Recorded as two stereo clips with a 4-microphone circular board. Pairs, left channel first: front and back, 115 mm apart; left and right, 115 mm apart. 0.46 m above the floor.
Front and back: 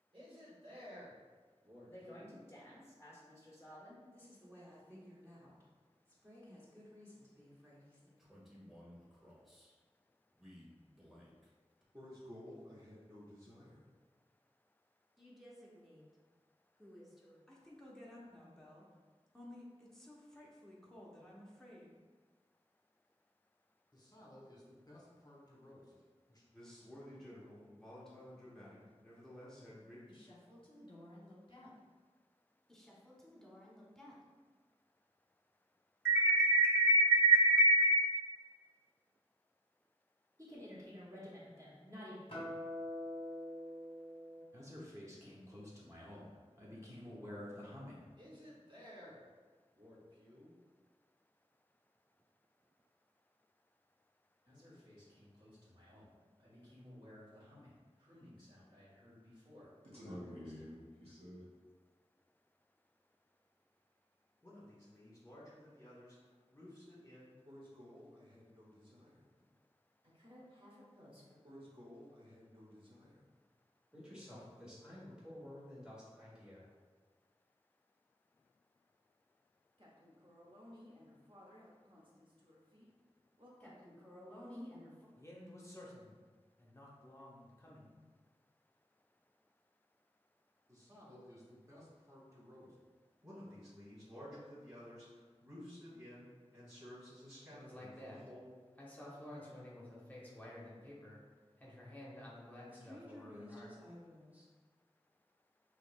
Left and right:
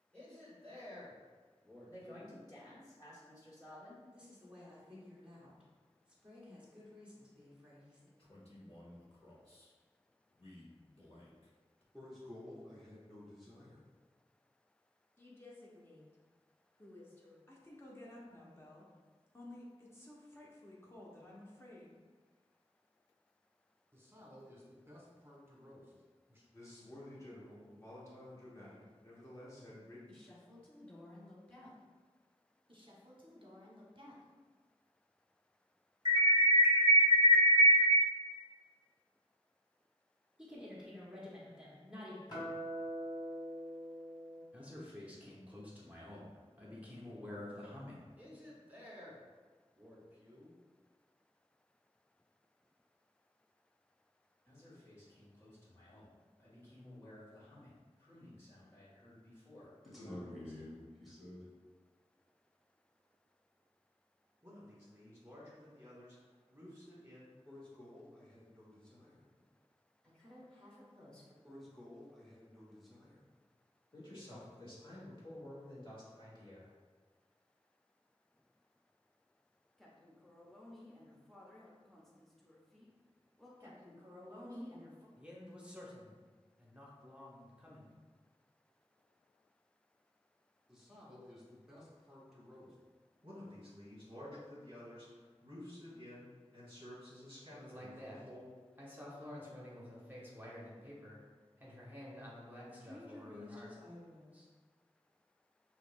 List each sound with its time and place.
0.1 s a man speaking: 160° left, 1.3 m; by 2.4 s 175° left, 2.5 m
1.9 s a woman speaking: 55° left, 1.5 m
4.1 s a woman speaking: 160° right, 1.5 m
8.2 s a man speaking: 95° left, 1.6 m
11.9 s a man speaking: straight behind, 0.9 m
15.2 s a woman speaking: 95° left, 0.8 m
17.5 s a woman speaking: 80° left, 0.8 m
23.9 s a man speaking: 30° right, 0.9 m
26.5 s a man speaking: 80° left, 0.8 m
30.1 s a woman speaking: 20° left, 1.9 m
32.7 s a woman speaking: 85° right, 0.9 m
36.0 s an alarm: 120° right, 1.2 m
40.4 s a woman speaking: 165° right, 1.2 m
42.3 s a guitar: 40° left, 1.3 m
44.5 s a man speaking: 155° right, 1.0 m
48.2 s a man speaking: 160° right, 1.0 m
54.5 s a man speaking: 150° left, 1.9 m
59.8 s a man speaking: straight behind, 1.6 m
64.4 s a man speaking: 35° right, 1.1 m
67.5 s a man speaking: 165° left, 1.2 m
70.0 s a woman speaking: 170° left, 1.1 m
71.4 s a man speaking: straight behind, 1.1 m
73.9 s a man speaking: 100° left, 1.8 m
79.8 s a woman speaking: 175° left, 0.9 m
83.6 s a woman speaking: 65° right, 1.3 m
85.2 s a man speaking: 20° right, 0.8 m
90.7 s a man speaking: 170° right, 1.0 m
93.2 s a man speaking: 120° right, 1.5 m
97.5 s a man speaking: 50° right, 0.9 m
102.7 s a woman speaking: 135° right, 0.7 m